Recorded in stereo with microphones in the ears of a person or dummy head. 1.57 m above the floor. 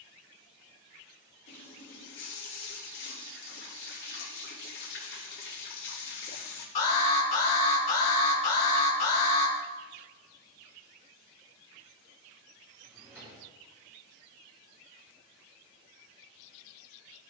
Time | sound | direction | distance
1.5 | a running tap | 60° left (ahead or behind) | 6 m
6.8 | an alarm | 40° left (ahead or behind) | 5.5 m
12.8 | a drawer | 10° right (ahead or behind) | 5 m